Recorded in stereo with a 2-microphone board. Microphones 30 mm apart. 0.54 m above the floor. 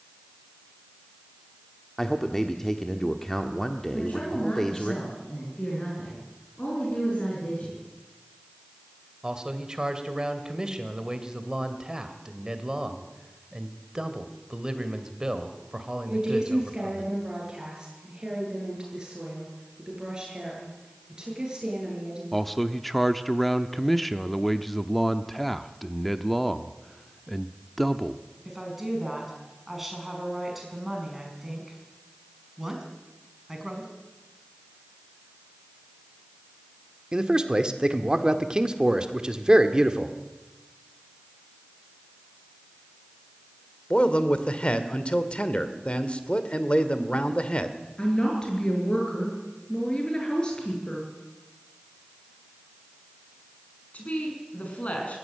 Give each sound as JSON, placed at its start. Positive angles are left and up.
{"t": 2.0, "sound": "a man speaking", "side_deg": 10, "distance_m": 1.2}
{"t": 3.9, "sound": "a woman speaking", "side_deg": 35, "distance_m": 7.0}
{"t": 9.2, "sound": "a man speaking", "side_deg": -25, "distance_m": 2.5}
{"t": 16.1, "sound": "a woman speaking", "side_deg": -25, "distance_m": 9.0}
{"t": 22.3, "sound": "a man speaking", "side_deg": 5, "distance_m": 0.9}
{"t": 28.4, "sound": "a woman speaking", "side_deg": -5, "distance_m": 6.0}
{"t": 32.6, "sound": "a man speaking", "side_deg": -15, "distance_m": 4.5}
{"t": 37.1, "sound": "a man speaking", "side_deg": -30, "distance_m": 1.6}
{"t": 43.9, "sound": "a man speaking", "side_deg": 40, "distance_m": 1.9}
{"t": 48.0, "sound": "a woman speaking", "side_deg": 30, "distance_m": 7.0}
{"t": 53.9, "sound": "a woman speaking", "side_deg": 55, "distance_m": 7.0}